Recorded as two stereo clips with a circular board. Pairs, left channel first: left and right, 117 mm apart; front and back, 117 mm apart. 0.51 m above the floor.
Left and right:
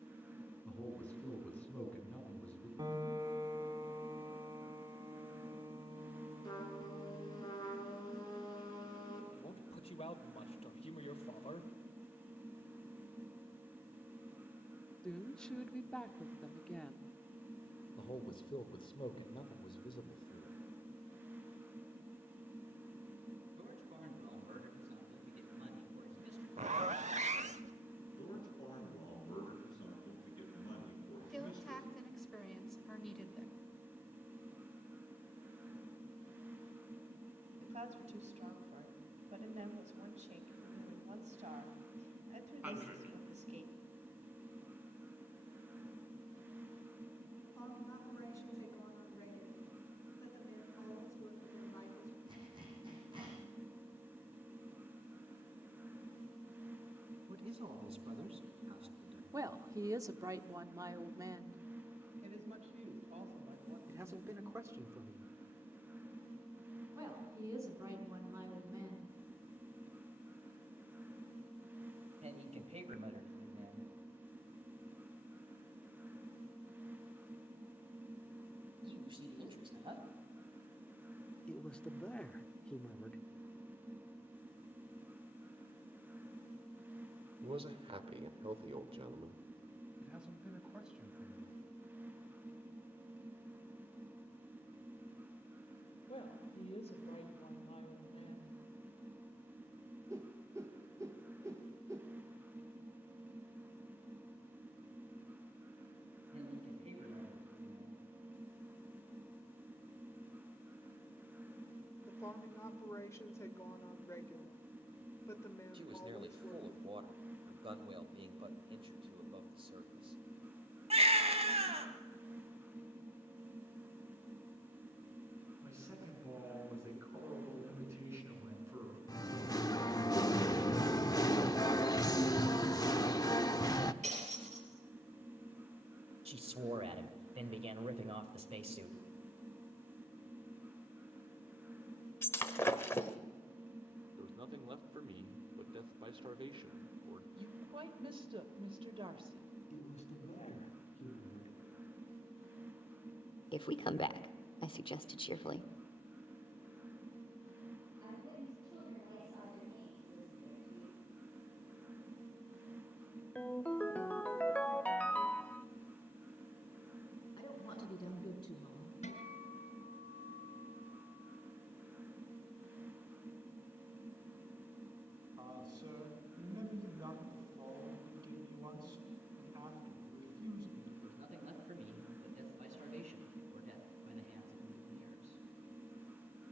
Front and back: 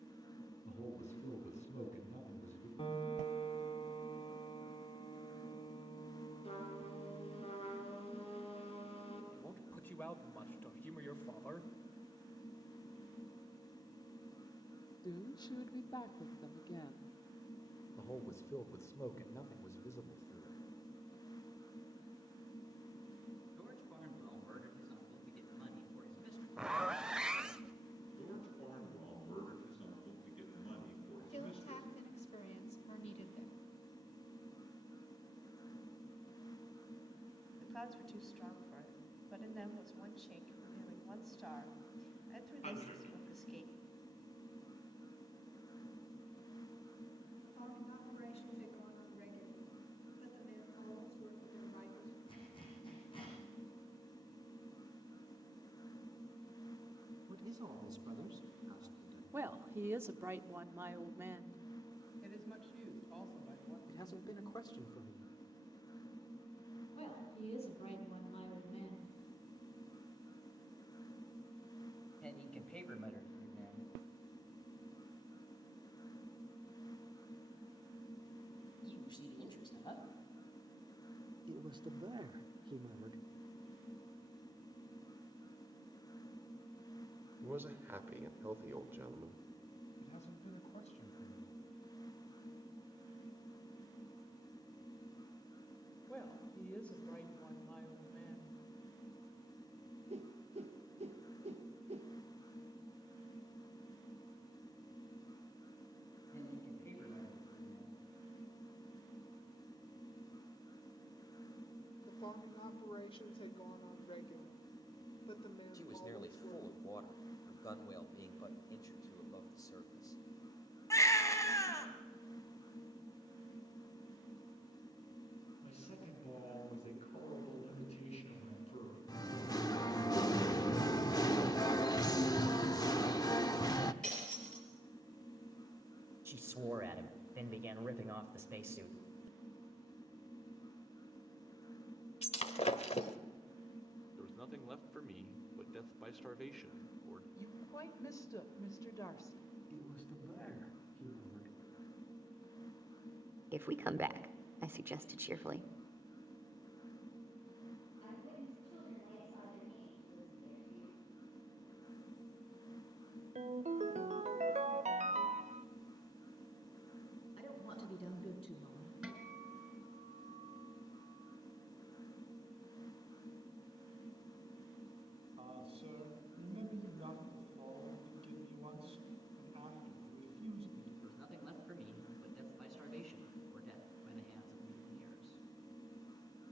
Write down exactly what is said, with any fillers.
The hall was filled with smoke and nothing was visible. Won't it put you out much to humor your father? Soon she would be back with them again. The hole was filled with smoke and nothing was visible through it. George Barnwell murdered his uncle to get money for his mystery. George Barnwell murdered his uncle to get money for his Skill, mystery. Tact, and experience are needed there. The clouds were too strong for it, but in them was one shape, revealing one star, and through this the smoke escaped. All this, brothers? Asked the Duke. Well, he is a bright one, my old man. It is much used also by one. It hasn't been a question for me. Well, he is a bright one, my old man. And he can paper mother, old man. You see the interest, huh? It was the bear, he murmured. He was a happy and healthy old gentleman. It hasn't been a question for me. Well, he is a bright one, my old man. And you can paper that, old man. The farming operations had gone on regularly, but the man She was nearly full of water. Gunwale being but an inch or two above the surface. My second ball was a colorful imitation of my first. She swore at him, then began ripping off the spacesuit. There was nothing left for me but death by starvation. You quite mistook Mister Darcy. It was the bear, he murmured. If we come back, I suggested cheerfully. I wouldn't kill him unless I saw the means, Elizabeth. I don't want to be done good to Mom. Uh, sir, remember you knocked the fall you gave me once, and after you refused me. There was nothing left for me but death by starvation, or death by the hands of the mutineers.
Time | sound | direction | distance
0.7 | a man speaking | 10° left | 6 m
2.8 | a piano | 40° right | 1.0 m
6.4 | a trumpet | 35° left | 4 m
9.3 | a man speaking | 75° left | 2 m
15.0 | a woman speaking | 10° left | 0.8 m
18.0 | a man speaking | 60° left | 1.9 m
23.6 | a man speaking | 80° right | 6.5 m
26.6 | a zipper | 95° right | 0.7 m
28.2 | a man speaking | 40° left | 8 m
31.3 | a woman speaking | straight ahead | 1.9 m
37.6 | a woman speaking | 90° right | 3 m
42.6 | a man speaking | 15° right | 5.5 m
47.4 | a woman speaking | 25° left | 6.5 m
52.3 | a zipper | 45° right | 7 m
57.3 | a man speaking | 125° right | 4.5 m
59.3 | a woman speaking | 125° right | 1.0 m
62.2 | a woman speaking | 85° right | 4 m
63.9 | a man speaking | 35° right | 1.7 m
67.0 | a woman speaking | 25° right | 5.5 m
72.2 | a man speaking | 80° right | 3.5 m
78.8 | a man speaking | 50° right | 4.5 m
81.5 | a man speaking | 165° left | 0.9 m
87.4 | a man speaking | 110° right | 1.8 m
90.0 | a man speaking | 10° right | 3 m
96.1 | a woman speaking | 80° left | 2.5 m
100.1 | a whoosh | 155° right | 1.8 m
106.3 | a man speaking | 65° right | 5.5 m
112.1 | a woman speaking | 30° left | 2.0 m
115.7 | a man speaking | 55° right | 2 m
120.9 | a baby crying | 65° right | 2 m
125.6 | a man speaking | 25° right | 7 m
129.1 | singing | 45° left | 0.8 m
134.0 | breaking glass | 80° right | 5.5 m
136.2 | a man speaking | 110° right | 2 m
142.2 | breaking glass | 20° left | 1.3 m
144.2 | a man speaking | 90° right | 1.4 m
147.4 | a woman speaking | 55° right | 2 m
149.7 | a man speaking | 75° left | 3 m
153.5 | a woman speaking | 115° left | 1.0 m
158.0 | a woman speaking | 35° right | 9.5 m
163.3 | a ringtone | 165° left | 0.6 m
167.4 | a woman speaking | 40° left | 5.5 m
169.0 | a guitar | 95° left | 2.5 m
175.4 | a man speaking | 140° right | 5.5 m
181.0 | a man speaking | 90° right | 5 m